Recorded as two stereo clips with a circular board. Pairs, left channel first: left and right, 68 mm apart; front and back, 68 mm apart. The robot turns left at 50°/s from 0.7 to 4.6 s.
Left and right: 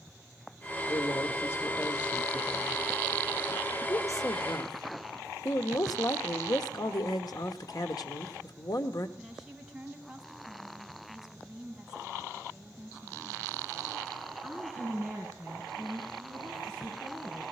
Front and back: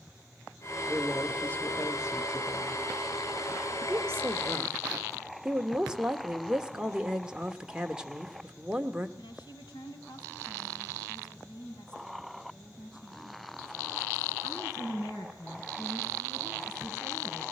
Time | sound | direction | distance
0.9 | a woman speaking | 90° left | 1.2 m
3.8 | a woman speaking | 140° left | 1.5 m
9.2 | a woman speaking | 5° right | 4.5 m
14.4 | a woman speaking | 15° left | 6.5 m